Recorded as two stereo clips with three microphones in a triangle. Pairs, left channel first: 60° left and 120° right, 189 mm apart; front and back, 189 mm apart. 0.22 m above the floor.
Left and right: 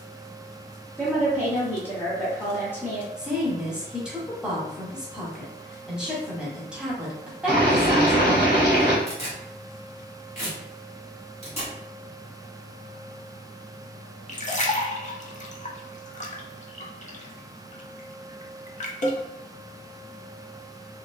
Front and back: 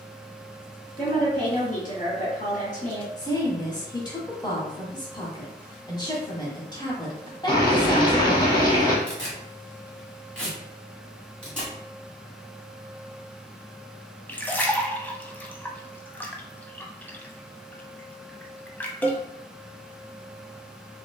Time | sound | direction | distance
1.0 | a woman speaking | 10° right | 1.3 m
3.2 | a woman speaking | 40° right | 1.4 m
7.5 | boiling | 60° left | 0.9 m
9.1 | tearing paper | 80° left | 2.0 m
14.3 | a splash | 80° left | 0.5 m